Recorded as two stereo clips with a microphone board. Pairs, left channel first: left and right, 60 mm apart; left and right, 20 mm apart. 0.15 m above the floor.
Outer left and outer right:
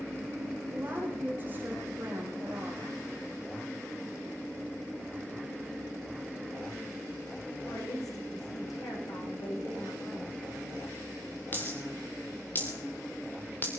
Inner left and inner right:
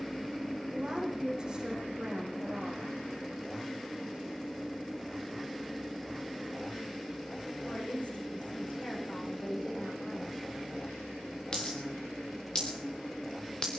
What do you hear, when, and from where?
0.7 s a woman speaking: 30° right (ahead or behind), 4 m
7.7 s a woman speaking: 75° left (ahead or behind), 8 m
11.5 s a dropped coin: 35° left (ahead or behind), 2.5 m